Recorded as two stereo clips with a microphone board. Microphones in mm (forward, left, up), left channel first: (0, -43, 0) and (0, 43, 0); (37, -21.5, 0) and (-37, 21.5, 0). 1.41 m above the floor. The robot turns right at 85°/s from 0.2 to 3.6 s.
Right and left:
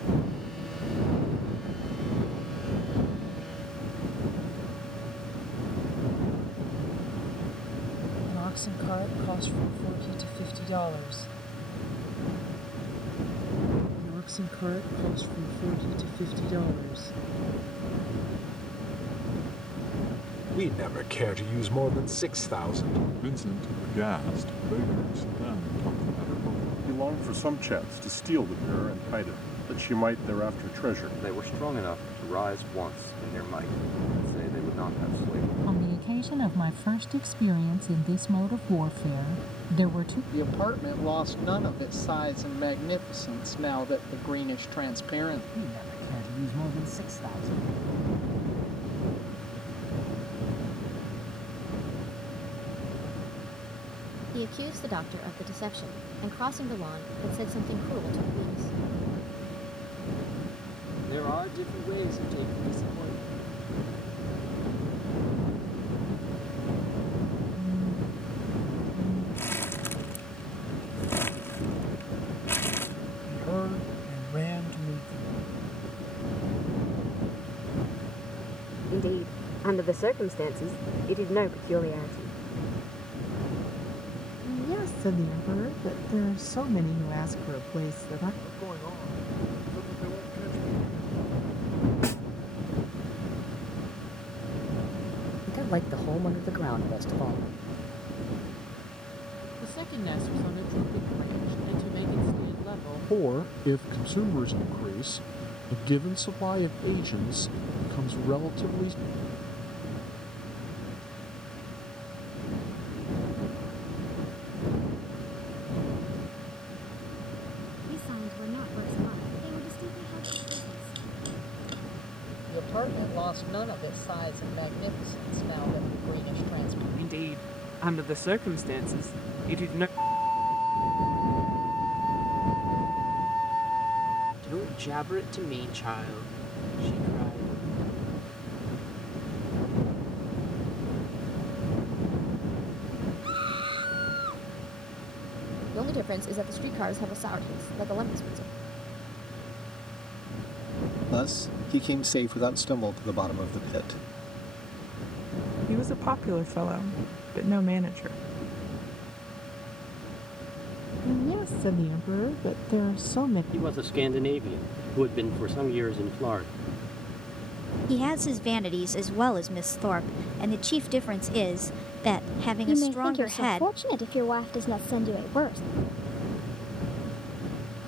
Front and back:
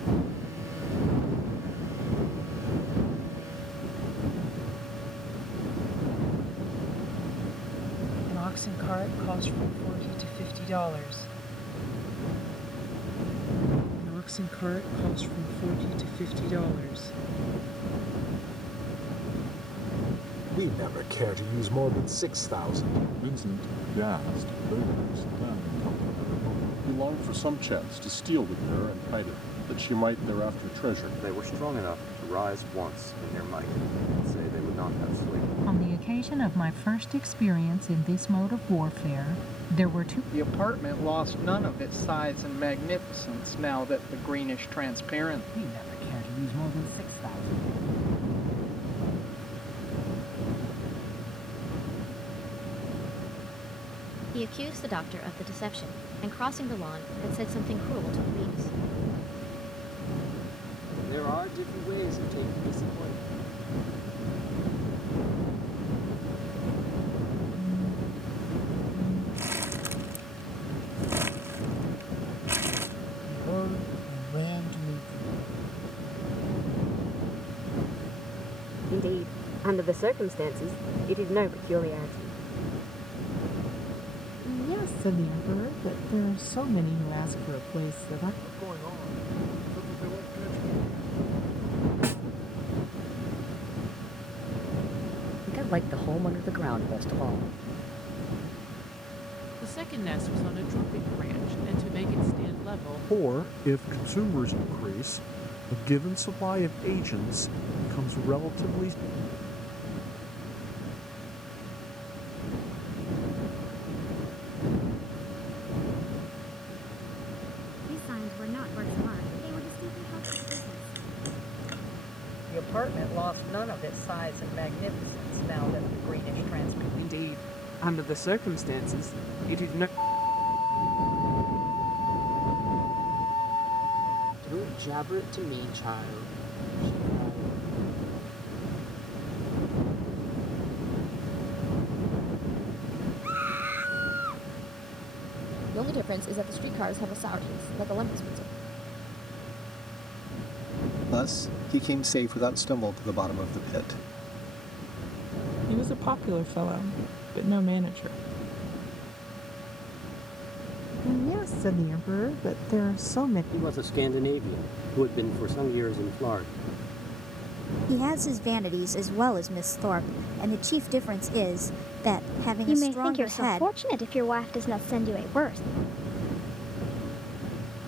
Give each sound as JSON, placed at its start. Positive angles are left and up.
{"t": 8.3, "sound": "a woman speaking", "azimuth_deg": -105}
{"t": 14.0, "sound": "a woman speaking", "azimuth_deg": 50}
{"t": 20.6, "sound": "a man speaking", "azimuth_deg": -175}
{"t": 23.2, "sound": "a man speaking", "azimuth_deg": 175}
{"t": 26.9, "sound": "a man speaking", "azimuth_deg": 145}
{"t": 31.2, "sound": "a man speaking", "azimuth_deg": -155}
{"t": 35.7, "sound": "a woman speaking", "azimuth_deg": 70}
{"t": 40.3, "sound": "a woman speaking", "azimuth_deg": -105}
{"t": 45.5, "sound": "a man speaking", "azimuth_deg": 40}
{"t": 54.3, "sound": "a woman speaking", "azimuth_deg": 50}
{"t": 61.0, "sound": "a man speaking", "azimuth_deg": -65}
{"t": 67.5, "sound": "a phone buzzing", "azimuth_deg": 50}
{"t": 69.3, "sound": "crumpling", "azimuth_deg": -150}
{"t": 73.3, "sound": "a man speaking", "azimuth_deg": -25}
{"t": 78.9, "sound": "a woman speaking", "azimuth_deg": -150}
{"t": 84.5, "sound": "a woman speaking", "azimuth_deg": -50}
{"t": 88.4, "sound": "a man speaking", "azimuth_deg": -150}
{"t": 92.0, "sound": "a snare drum", "azimuth_deg": -150}
{"t": 95.5, "sound": "a man speaking", "azimuth_deg": -135}
{"t": 99.6, "sound": "a woman speaking", "azimuth_deg": -120}
{"t": 103.1, "sound": "a man speaking", "azimuth_deg": -85}
{"t": 117.9, "sound": "a woman speaking", "azimuth_deg": 80}
{"t": 120.2, "sound": "crushing", "azimuth_deg": 85}
{"t": 122.5, "sound": "a woman speaking", "azimuth_deg": -95}
{"t": 127.0, "sound": "a woman speaking", "azimuth_deg": 25}
{"t": 130.0, "sound": "a flute", "azimuth_deg": -15}
{"t": 134.4, "sound": "a woman speaking", "azimuth_deg": 180}
{"t": 143.2, "sound": "a scream", "azimuth_deg": 85}
{"t": 145.7, "sound": "a woman speaking", "azimuth_deg": 125}
{"t": 151.1, "sound": "a man speaking", "azimuth_deg": -70}
{"t": 155.7, "sound": "a woman speaking", "azimuth_deg": 150}
{"t": 161.1, "sound": "a woman speaking", "azimuth_deg": -85}
{"t": 163.5, "sound": "a man speaking", "azimuth_deg": 10}
{"t": 167.9, "sound": "a woman speaking", "azimuth_deg": -170}
{"t": 172.7, "sound": "a woman speaking", "azimuth_deg": -110}